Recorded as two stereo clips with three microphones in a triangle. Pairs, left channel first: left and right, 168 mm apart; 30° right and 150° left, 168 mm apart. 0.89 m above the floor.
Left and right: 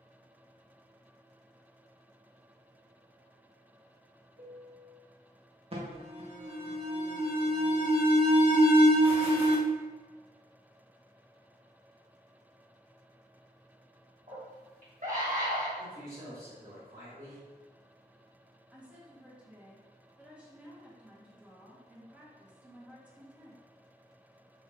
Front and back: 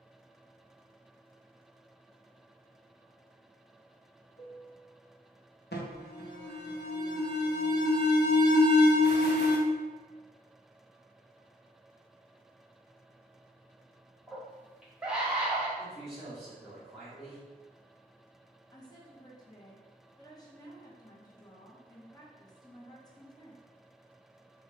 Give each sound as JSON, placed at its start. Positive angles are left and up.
{"t": 4.4, "sound": "a piano", "azimuth_deg": -80, "distance_m": 0.6}
{"t": 5.7, "sound": "an alarm", "azimuth_deg": -35, "distance_m": 0.7}
{"t": 14.3, "sound": "a scream", "azimuth_deg": -125, "distance_m": 1.5}
{"t": 15.8, "sound": "a man speaking", "azimuth_deg": -120, "distance_m": 1.7}
{"t": 18.7, "sound": "a woman speaking", "azimuth_deg": -15, "distance_m": 0.8}